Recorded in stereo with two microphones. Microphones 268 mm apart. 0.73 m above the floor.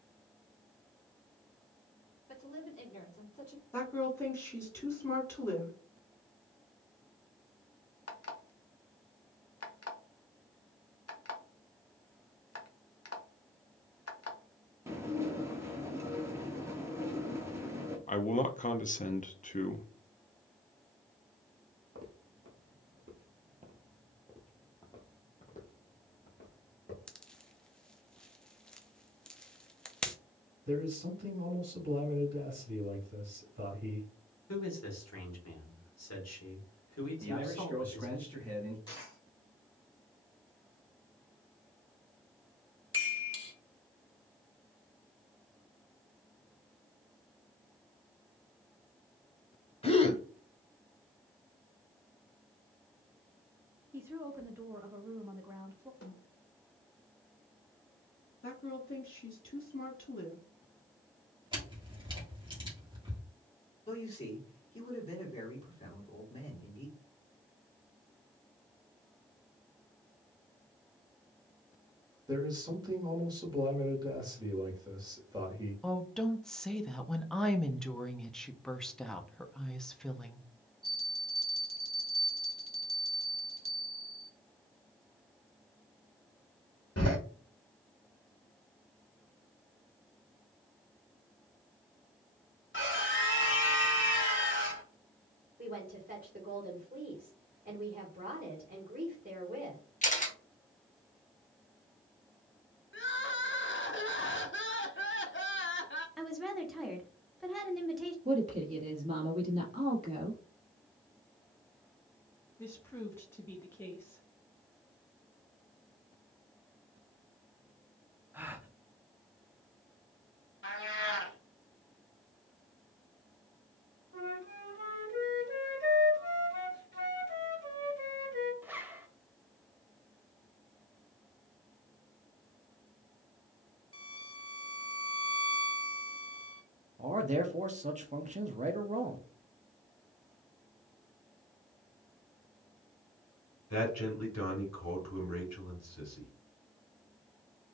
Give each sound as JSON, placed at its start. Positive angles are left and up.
{"t": 2.3, "sound": "a woman speaking", "side_deg": 25, "distance_m": 2.0}
{"t": 3.7, "sound": "a woman speaking", "side_deg": 10, "distance_m": 2.0}
{"t": 8.1, "sound": "an alarm clock", "side_deg": 65, "distance_m": 0.9}
{"t": 14.9, "sound": "dishes clattering", "side_deg": -10, "distance_m": 0.9}
{"t": 18.1, "sound": "a man speaking", "side_deg": 30, "distance_m": 0.5}
{"t": 21.9, "sound": "footsteps", "side_deg": -60, "distance_m": 1.4}
{"t": 27.1, "sound": "a pop", "side_deg": 5, "distance_m": 0.5}
{"t": 30.7, "sound": "a man speaking", "side_deg": -40, "distance_m": 1.8}
{"t": 34.5, "sound": "a man speaking", "side_deg": 70, "distance_m": 1.5}
{"t": 37.2, "sound": "a man speaking", "side_deg": 5, "distance_m": 1.3}
{"t": 38.9, "sound": "a dropped coin", "side_deg": 15, "distance_m": 2.0}
{"t": 42.9, "sound": "a chime", "side_deg": 50, "distance_m": 1.2}
{"t": 49.8, "sound": "a gasp", "side_deg": 20, "distance_m": 0.9}
{"t": 53.9, "sound": "a woman speaking", "side_deg": -10, "distance_m": 1.0}
{"t": 56.0, "sound": "a snare drum", "side_deg": 60, "distance_m": 2.0}
{"t": 58.4, "sound": "a woman speaking", "side_deg": 50, "distance_m": 0.8}
{"t": 61.5, "sound": "a camera shutter", "side_deg": -15, "distance_m": 1.6}
{"t": 63.9, "sound": "a man speaking", "side_deg": 25, "distance_m": 2.0}
{"t": 72.3, "sound": "a man speaking", "side_deg": -15, "distance_m": 1.3}
{"t": 75.8, "sound": "a woman speaking", "side_deg": 0, "distance_m": 0.5}
{"t": 80.8, "sound": "a bell", "side_deg": -55, "distance_m": 0.9}
{"t": 87.0, "sound": "a door slam", "side_deg": 65, "distance_m": 1.8}
{"t": 92.7, "sound": "a scream", "side_deg": 45, "distance_m": 2.0}
{"t": 95.6, "sound": "a woman speaking", "side_deg": -35, "distance_m": 1.8}
{"t": 100.0, "sound": "a camera shutter", "side_deg": 30, "distance_m": 0.9}
{"t": 102.9, "sound": "crying", "side_deg": 45, "distance_m": 0.6}
{"t": 106.2, "sound": "a woman speaking", "side_deg": 0, "distance_m": 1.1}
{"t": 108.2, "sound": "a woman speaking", "side_deg": -25, "distance_m": 1.8}
{"t": 112.6, "sound": "a woman speaking", "side_deg": 10, "distance_m": 0.8}
{"t": 118.3, "sound": "a gasp", "side_deg": -10, "distance_m": 0.5}
{"t": 120.6, "sound": "a cat meowing", "side_deg": 45, "distance_m": 1.1}
{"t": 124.1, "sound": "a flute", "side_deg": -40, "distance_m": 1.6}
{"t": 128.6, "sound": "a zipper", "side_deg": -10, "distance_m": 0.6}
{"t": 133.9, "sound": "a violin", "side_deg": 20, "distance_m": 0.6}
{"t": 137.0, "sound": "a man speaking", "side_deg": -25, "distance_m": 0.6}
{"t": 143.7, "sound": "a man speaking", "side_deg": 75, "distance_m": 2.0}